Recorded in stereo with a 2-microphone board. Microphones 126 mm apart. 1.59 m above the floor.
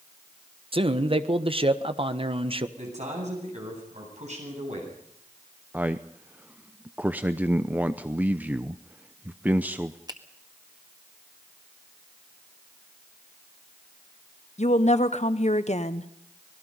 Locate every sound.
0.7 s a man speaking: 45° right (ahead or behind), 1.3 m
2.8 s a man speaking: 65° right (ahead or behind), 9.5 m
5.7 s a man speaking: 15° right (ahead or behind), 0.7 m
10.1 s a finger snap: 30° right (ahead or behind), 1.8 m
14.6 s a woman speaking: 65° left (ahead or behind), 1.2 m